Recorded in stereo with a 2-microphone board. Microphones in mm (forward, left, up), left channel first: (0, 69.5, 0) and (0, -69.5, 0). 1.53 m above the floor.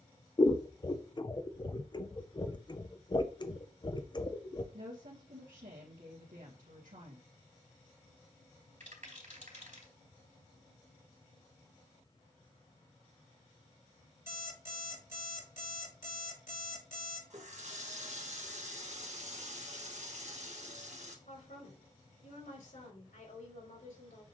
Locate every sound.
0.4 s scissors: 35° left (ahead or behind), 0.5 m
4.7 s a woman speaking: 80° right, 1.7 m
8.8 s a rattle: 65° right (ahead or behind), 2.5 m
14.3 s an alarm clock: 80° left, 4 m
17.3 s a running tap: 55° right (ahead or behind), 1.4 m
21.3 s a woman speaking: 85° left, 4 m